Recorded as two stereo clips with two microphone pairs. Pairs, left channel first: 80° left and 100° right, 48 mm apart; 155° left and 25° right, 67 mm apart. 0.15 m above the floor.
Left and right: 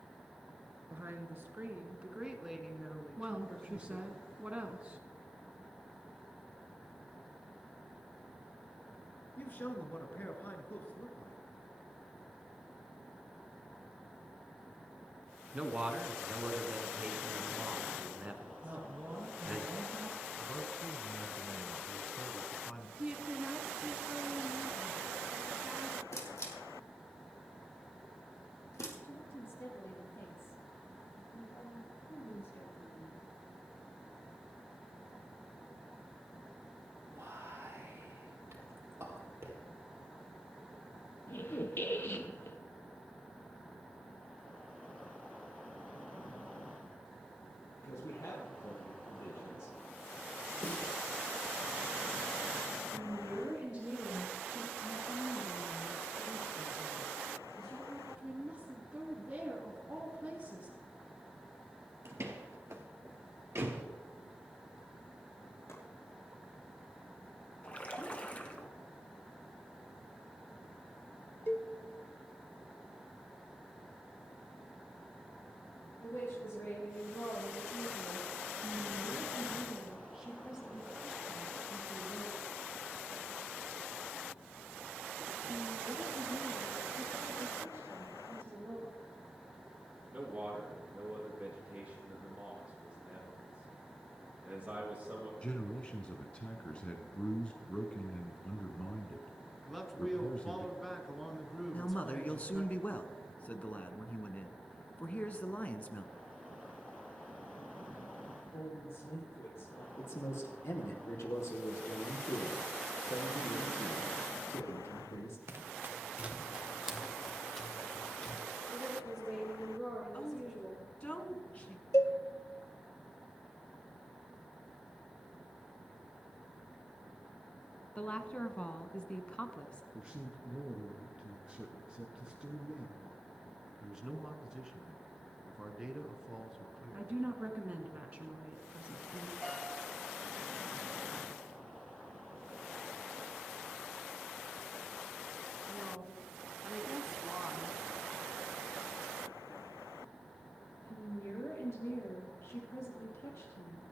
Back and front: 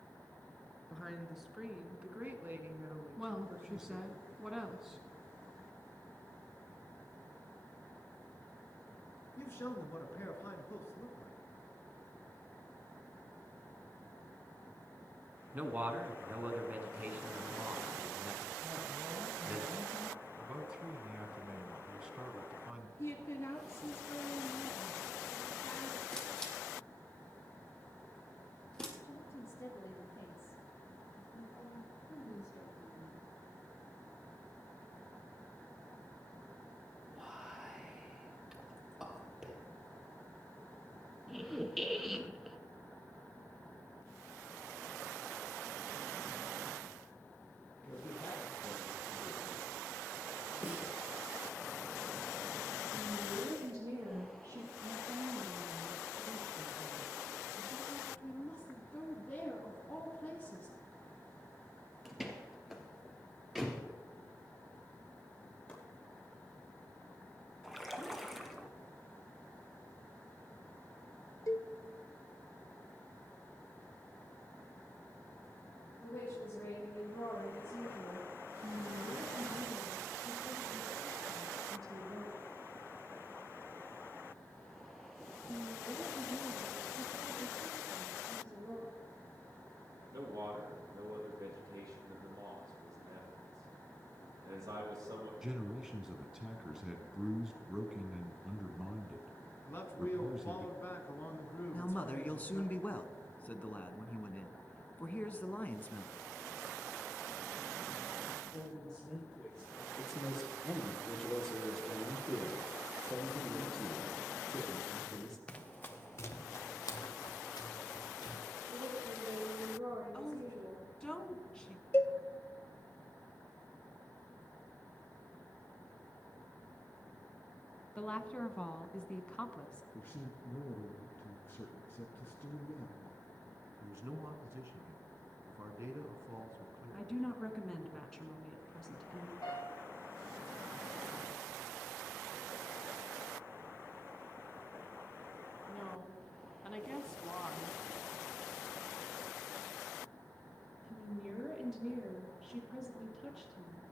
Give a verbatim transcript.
Behind the screen, the great lady had only Well, she said, what else? You've shown them what a pair of hind hoofs look like. No water, no other vegetation or water. You cannot see steadily the pace. Which was raining and pouring as usual. No water, no other vegetation than the moss was in evidence. And as I was somewhat... Generations of attackers had bruised, broken, and undermined it. Left wheel followed back along the groove. Now, Mother, you'll soon be well, said the lad when he went in. For here's the lion's milk. It's the most eminent which also is going through it. seventeen eighteen. Oh, don't you? The laughter of all is the accomplice. There seems no other way to exert except to steer the animal. There is no opposition here. If our data are false or clear. I do not recommend matrimony at present time. No, and I guess why? Coming nearer and nearer, she presently touched him.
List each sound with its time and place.
0.9 s a woman speaking: 120° right, 2.5 m; by 4.2 s 20° left, 3 m
3.2 s a woman speaking: 100° right, 1.1 m
9.4 s a man speaking: 115° left, 1.8 m
15.5 s a man speaking: 60° right, 1.7 m
18.6 s a woman speaking: 75° right, 2 m
20.4 s a man speaking: 15° left, 1.7 m
23.0 s a woman speaking: 160° right, 2.5 m
26.1 s a camera shutter: 75° left, 3 m
29.0 s a woman speaking: 110° left, 5.5 m
31.3 s a woman speaking: 115° left, 6 m
37.1 s whispering: 105° right, 4.5 m
41.3 s a squeak: 60° left, 1.1 m
47.8 s a man speaking: 85° left, 4 m
50.6 s a snare drum: 35° left, 2.5 m
52.9 s a woman speaking: 45° right, 3.5 m
54.8 s a woman speaking: 15° right, 4 m
57.9 s a woman speaking: 140° right, 2 m
62.0 s a door slam: 115° right, 2 m
65.7 s chopping: 85° left, 5 m
67.6 s a splash: 60° left, 1.7 m
71.5 s a cowbell: 120° left, 1.1 m
76.0 s a woman speaking: 95° left, 6 m
78.6 s a woman speaking: 25° right, 5 m
85.4 s a woman speaking: 85° right, 3.5 m
90.1 s a man speaking: 45° right, 5 m
95.4 s a man speaking: 45° left, 1.2 m
99.7 s a man speaking: 170° left, 1.7 m
101.7 s a man speaking: 105° left, 1.2 m
108.5 s a woman speaking: 75° left, 4 m
110.0 s a man speaking: 70° left, 3.5 m
115.5 s running footsteps: 135° right, 2 m; by 118.4 s 150° left, 3.5 m
118.7 s a woman speaking: 20° right, 3 m
120.1 s a woman speaking: 85° left, 1.8 m
121.9 s a cowbell: 95° left, 1.0 m
128.0 s a woman speaking: 105° left, 1.1 m
129.9 s a man speaking: 160° right, 1.6 m
133.8 s a man speaking: 30° right, 1.9 m
136.9 s a woman speaking: 125° right, 1.6 m
139.4 s a piano: 170° left, 4 m
145.7 s a woman speaking: 150° right, 1.6 m
150.8 s a woman speaking: 60° left, 5 m